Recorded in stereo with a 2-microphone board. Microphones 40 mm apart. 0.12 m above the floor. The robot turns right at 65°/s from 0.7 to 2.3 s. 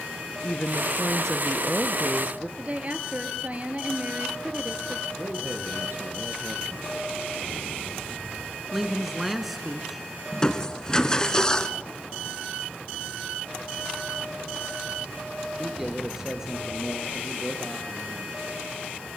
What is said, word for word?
Even the coins of the old days were... The day after, Diana and Mary quitted it for... Lincoln's last speech. I think they would have said something more if he did that.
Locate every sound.
0.4 s a woman speaking: 125° left, 1.5 m; by 2.5 s 135° right, 1.5 m
2.6 s a woman speaking: 40° right (ahead or behind), 2.5 m
5.1 s a man speaking: 70° right (ahead or behind), 4.5 m
8.7 s a man speaking: 5° right (ahead or behind), 1.8 m
10.3 s crushing: 20° left (ahead or behind), 1.2 m
15.6 s a man speaking: 10° right (ahead or behind), 2.5 m